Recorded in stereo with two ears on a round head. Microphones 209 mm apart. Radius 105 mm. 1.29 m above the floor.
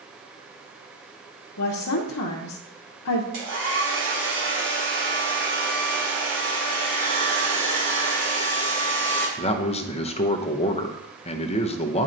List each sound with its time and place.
1.6 s a woman speaking: 75° left (ahead or behind), 0.7 m
3.3 s a hair dryer: 55° right (ahead or behind), 3 m
9.4 s a man speaking: 25° left (ahead or behind), 0.6 m